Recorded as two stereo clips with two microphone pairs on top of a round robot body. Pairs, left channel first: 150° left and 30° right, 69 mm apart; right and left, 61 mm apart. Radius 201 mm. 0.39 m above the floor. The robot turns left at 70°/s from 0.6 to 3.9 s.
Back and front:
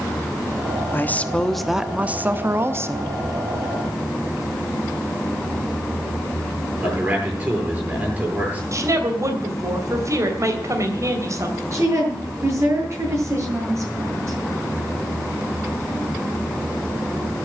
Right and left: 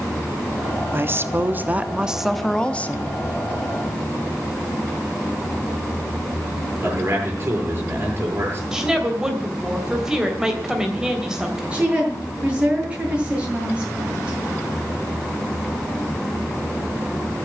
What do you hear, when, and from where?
0.9 s a woman speaking: 105° left, 1.3 m; by 3.2 s 50° right, 1.3 m
6.8 s a man speaking: 40° left, 9.5 m
8.7 s a woman speaking: 15° left, 3 m
11.7 s a woman speaking: 20° left, 8.5 m